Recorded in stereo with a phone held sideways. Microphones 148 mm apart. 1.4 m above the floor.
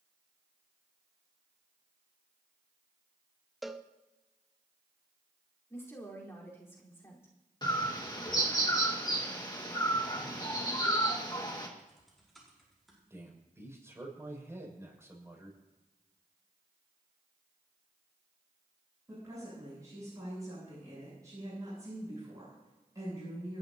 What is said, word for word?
Mister Lorry nodded his consent. Damn beasts hurt my head, Naxa muttered. But presently she spied something in it she had not seen before, and drew near.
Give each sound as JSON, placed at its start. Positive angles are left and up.
{"t": 3.6, "sound": "a cowbell", "side_deg": 0, "distance_m": 1.0}
{"t": 5.7, "sound": "a woman speaking", "side_deg": 15, "distance_m": 5.0}
{"t": 7.6, "sound": "a bird", "side_deg": 30, "distance_m": 2.5}
{"t": 11.8, "sound": "typing on a keyboard", "side_deg": 0, "distance_m": 7.0}
{"t": 13.1, "sound": "a man speaking", "side_deg": -20, "distance_m": 7.0}
{"t": 19.1, "sound": "a woman speaking", "side_deg": -20, "distance_m": 9.5}